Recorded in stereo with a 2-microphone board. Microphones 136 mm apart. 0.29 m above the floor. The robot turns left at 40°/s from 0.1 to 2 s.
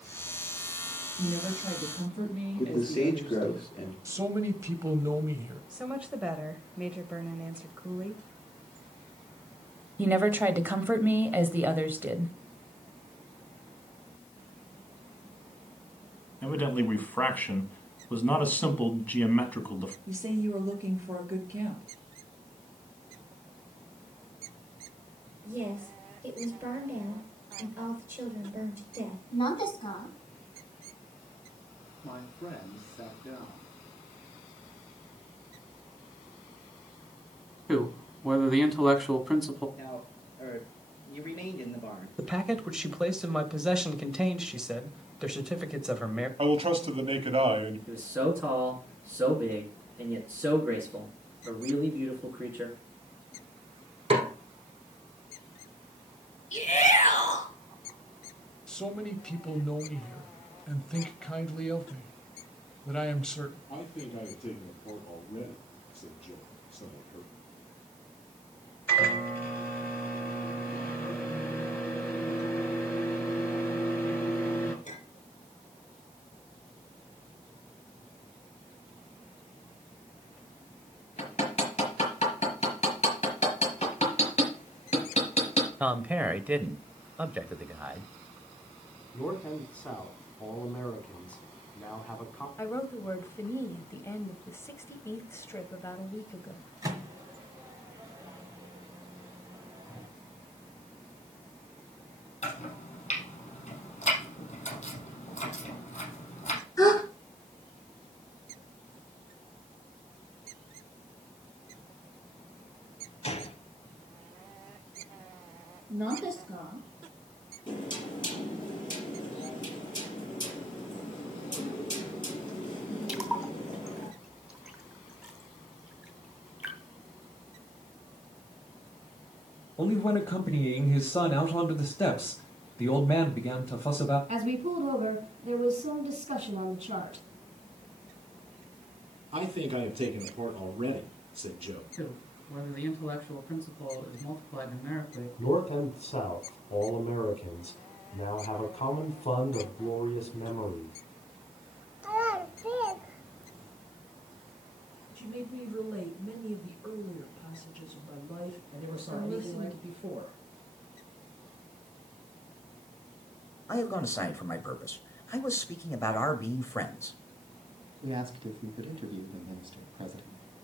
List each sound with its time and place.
1.2 s a woman speaking: 170° left, 5 m; by 3.6 s 140° left, 5 m
2.6 s a man speaking: 40° left (ahead or behind), 5.5 m
4.0 s a man speaking: 20° right (ahead or behind), 1.6 m
5.7 s a woman speaking: 10° right (ahead or behind), 1.3 m
10.0 s a woman speaking: 15° right (ahead or behind), 1.2 m
16.4 s a man speaking: 15° left (ahead or behind), 1.8 m
20.1 s a woman speaking: 20° right (ahead or behind), 4 m
25.4 s a woman speaking: 15° right (ahead or behind), 4.5 m
29.3 s a woman speaking: 40° left (ahead or behind), 2.5 m
32.0 s a man speaking: 30° left (ahead or behind), 3.5 m
37.7 s a man speaking: centre (ahead or behind), 1.8 m
39.8 s a man speaking: 30° left (ahead or behind), 6 m
42.2 s a man speaking: 5° right (ahead or behind), 1.4 m
46.4 s a man speaking: 45° right (ahead or behind), 1.7 m
47.9 s a man speaking: 15° right (ahead or behind), 3 m
54.1 s a snare drum: 45° right (ahead or behind), 3.5 m
56.5 s a shout: 60° left (ahead or behind), 3.5 m
58.7 s a man speaking: 5° left (ahead or behind), 1.4 m
63.7 s a man speaking: 45° left (ahead or behind), 6 m
68.9 s a microwave: 15° left (ahead or behind), 3.5 m
74.8 s a clink: 60° left (ahead or behind), 3 m
81.2 s hammering: 50° left (ahead or behind), 5 m
85.8 s a man speaking: 10° right (ahead or behind), 0.9 m
89.1 s a man speaking: 10° left (ahead or behind), 2.5 m
92.6 s a woman speaking: 20° left (ahead or behind), 1.4 m
96.8 s a microwave: 25° right (ahead or behind), 2 m
102.4 s chopping: 60° left (ahead or behind), 4.5 m
106.8 s a gasp: 25° left (ahead or behind), 4 m
113.2 s a gunshot: 50° left (ahead or behind), 1.0 m
115.9 s a woman speaking: 15° right (ahead or behind), 4 m
117.7 s knocking: 35° left (ahead or behind), 5.5 m
123.1 s a splash: 5° right (ahead or behind), 2.5 m
129.8 s a man speaking: 20° left (ahead or behind), 1.8 m
134.3 s a woman speaking: 55° right (ahead or behind), 3 m
139.3 s a man speaking: 45° right (ahead or behind), 3 m
142.0 s a man speaking: 20° left (ahead or behind), 4.5 m
145.4 s a man speaking: 55° left (ahead or behind), 2 m
152.0 s a child speaking: 10° right (ahead or behind), 0.6 m
155.2 s a woman speaking: centre (ahead or behind), 3 m
158.7 s a man speaking: 45° right (ahead or behind), 4 m
163.7 s a man speaking: 20° left (ahead or behind), 1.3 m
168.0 s a man speaking: 40° right (ahead or behind), 2 m